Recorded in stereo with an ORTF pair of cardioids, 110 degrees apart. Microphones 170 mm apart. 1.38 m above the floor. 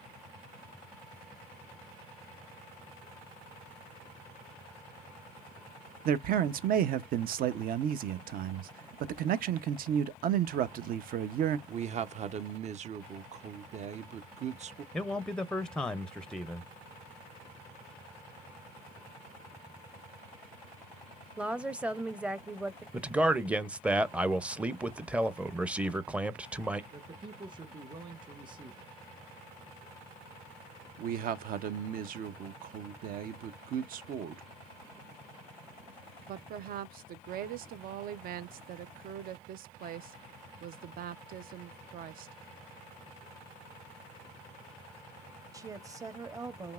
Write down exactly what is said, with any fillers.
Their parents may have been slightly uneasy at times, but the connection continued uninterruptedly for a year. We have had a miserable cold day, but good sport. It won't be the first time, Mister Stephen. Laws are seldom exactly what the... But to guard against that, I will sleep with the telephone receiver clamped to my... That the people should be willing to receive it. We have had a miserable cold day, but good sport. But perhaps the greatest of all events that occurred at this place was the baptism of Christ. She had set her elbow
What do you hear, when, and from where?
6.0 s a man speaking: 60° right, 0.8 m
11.7 s a man speaking: 40° right, 0.7 m
14.9 s a man speaking: 5° left, 0.5 m
21.4 s a woman speaking: 5° right, 0.7 m
22.9 s a man speaking: 5° right, 0.6 m
26.9 s a man speaking: 25° right, 1.6 m
31.0 s a man speaking: 60° right, 0.8 m
36.3 s a woman speaking: 60° right, 0.7 m
45.5 s a woman speaking: 20° right, 0.9 m